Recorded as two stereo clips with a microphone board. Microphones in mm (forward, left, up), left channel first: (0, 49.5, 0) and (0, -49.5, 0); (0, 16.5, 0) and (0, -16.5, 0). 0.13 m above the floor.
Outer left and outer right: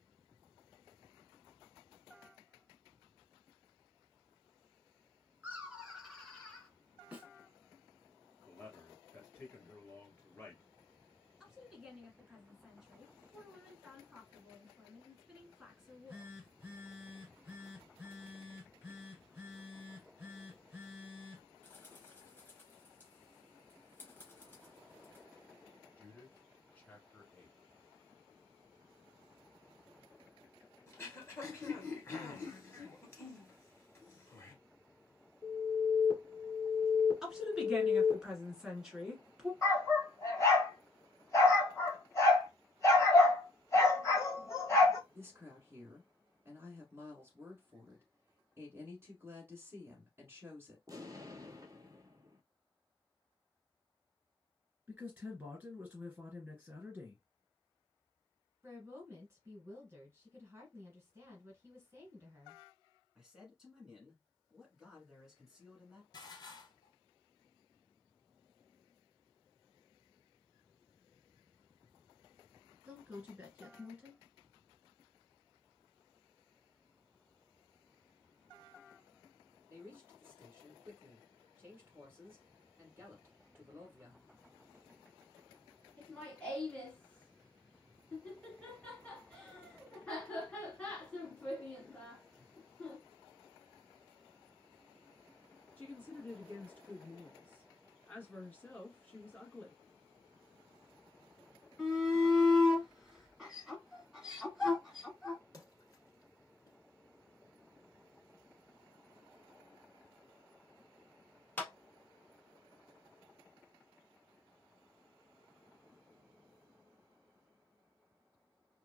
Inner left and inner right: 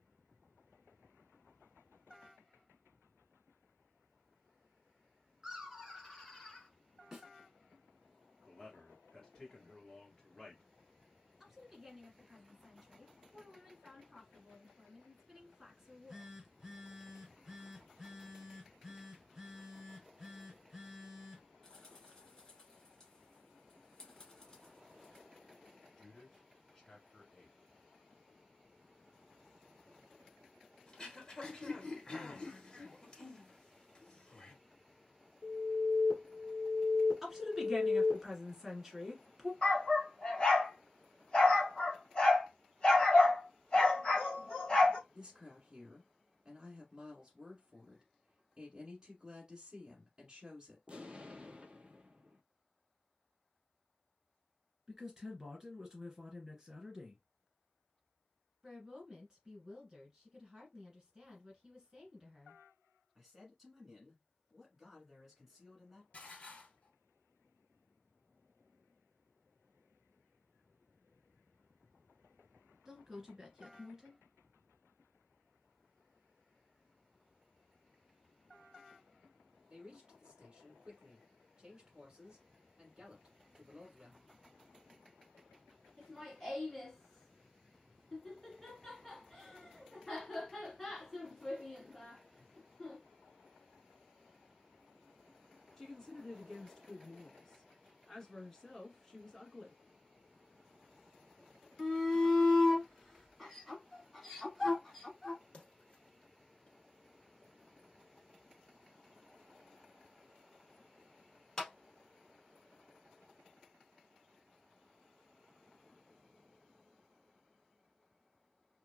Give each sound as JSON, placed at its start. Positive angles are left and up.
{"t": 5.4, "sound": "laughter", "side_deg": -20, "distance_m": 1.4}
{"t": 7.1, "sound": "a snare drum", "side_deg": -15, "distance_m": 0.9}
{"t": 8.4, "sound": "a man speaking", "side_deg": 30, "distance_m": 1.9}
{"t": 11.4, "sound": "a woman speaking", "side_deg": -5, "distance_m": 1.2}
{"t": 15.8, "sound": "a phone buzzing", "side_deg": -15, "distance_m": 1.9}
{"t": 21.6, "sound": "a bird", "side_deg": 20, "distance_m": 2.0}
{"t": 26.0, "sound": "a man speaking", "side_deg": 15, "distance_m": 1.4}
{"t": 30.9, "sound": "throat clearing", "side_deg": 30, "distance_m": 1.1}
{"t": 35.4, "sound": "an alarm", "side_deg": 20, "distance_m": 1.2}
{"t": 37.2, "sound": "a woman speaking", "side_deg": -10, "distance_m": 1.3}
{"t": 39.6, "sound": "a dog barking", "side_deg": 30, "distance_m": 1.3}
{"t": 45.1, "sound": "a woman speaking", "side_deg": -25, "distance_m": 1.1}
{"t": 50.9, "sound": "an explosion", "side_deg": -40, "distance_m": 0.6}
{"t": 54.9, "sound": "a man speaking", "side_deg": -15, "distance_m": 2.0}
{"t": 58.6, "sound": "a woman speaking", "side_deg": -25, "distance_m": 1.8}
{"t": 63.1, "sound": "a man speaking", "side_deg": -5, "distance_m": 1.5}
{"t": 66.1, "sound": "dishes clattering", "side_deg": 45, "distance_m": 1.6}
{"t": 72.8, "sound": "a woman speaking", "side_deg": -15, "distance_m": 2.0}
{"t": 79.7, "sound": "a man speaking", "side_deg": -25, "distance_m": 1.3}
{"t": 86.0, "sound": "laughter", "side_deg": 10, "distance_m": 1.9}
{"t": 95.8, "sound": "a woman speaking", "side_deg": 15, "distance_m": 1.2}
{"t": 101.8, "sound": "a shout", "side_deg": 0, "distance_m": 1.6}
{"t": 105.5, "sound": "a splash", "side_deg": 40, "distance_m": 1.0}
{"t": 111.6, "sound": "a clap", "side_deg": 20, "distance_m": 0.9}